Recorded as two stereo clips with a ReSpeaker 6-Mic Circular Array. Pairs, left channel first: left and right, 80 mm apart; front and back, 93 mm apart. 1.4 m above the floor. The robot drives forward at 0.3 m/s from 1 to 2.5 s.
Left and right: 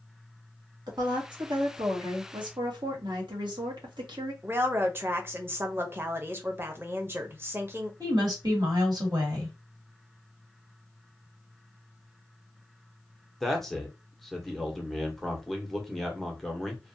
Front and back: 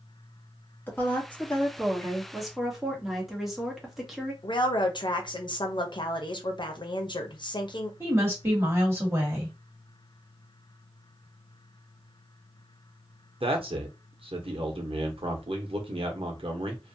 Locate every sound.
0.9 s a woman speaking: 70° right, 1.1 m; by 4.3 s 95° right, 1.0 m
4.4 s a woman speaking: 30° right, 0.6 m
8.0 s a woman speaking: 120° right, 1.3 m
13.4 s a man speaking: 175° left, 0.8 m